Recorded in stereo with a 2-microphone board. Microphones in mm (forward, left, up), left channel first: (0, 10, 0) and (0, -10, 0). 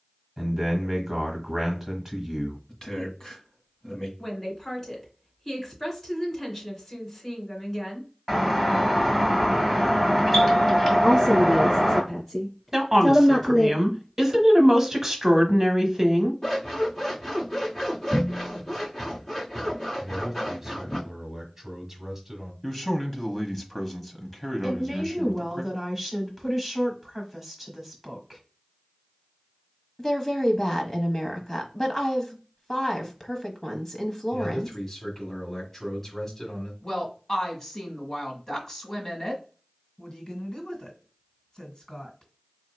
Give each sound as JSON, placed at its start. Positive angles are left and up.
{"t": 0.4, "sound": "a man speaking", "side_deg": -20, "distance_m": 1.4}
{"t": 2.7, "sound": "a man speaking", "side_deg": 30, "distance_m": 1.6}
{"t": 4.2, "sound": "a woman speaking", "side_deg": 25, "distance_m": 3.0}
{"t": 8.3, "sound": "a doorbell", "side_deg": 0, "distance_m": 2.0}
{"t": 11.0, "sound": "a woman speaking", "side_deg": 20, "distance_m": 2.5}
{"t": 12.7, "sound": "a woman speaking", "side_deg": -25, "distance_m": 1.1}
{"t": 16.4, "sound": "scissors", "side_deg": 15, "distance_m": 2.5}
{"t": 20.0, "sound": "a man speaking", "side_deg": -20, "distance_m": 1.3}
{"t": 22.6, "sound": "a man speaking", "side_deg": 15, "distance_m": 1.0}
{"t": 24.6, "sound": "a woman speaking", "side_deg": -5, "distance_m": 1.4}
{"t": 30.0, "sound": "a woman speaking", "side_deg": 25, "distance_m": 1.1}
{"t": 34.3, "sound": "a man speaking", "side_deg": 15, "distance_m": 1.4}
{"t": 36.8, "sound": "a woman speaking", "side_deg": 25, "distance_m": 1.7}
{"t": 40.0, "sound": "a woman speaking", "side_deg": 45, "distance_m": 2.0}